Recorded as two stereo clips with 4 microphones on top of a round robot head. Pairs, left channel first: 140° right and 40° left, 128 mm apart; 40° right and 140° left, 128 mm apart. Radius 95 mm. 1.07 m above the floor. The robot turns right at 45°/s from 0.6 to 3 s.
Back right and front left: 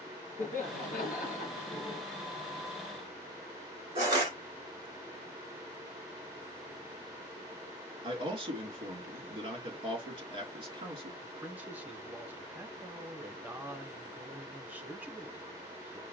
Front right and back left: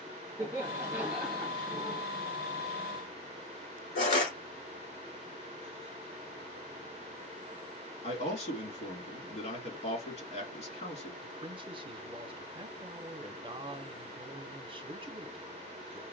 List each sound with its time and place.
0.4 s laughter: 160° right, 1.0 m; by 2.0 s 95° right, 1.0 m
4.0 s crushing: 20° right, 3.5 m
8.0 s a man speaking: 10° right, 2 m
11.2 s a man speaking: 110° left, 1.0 m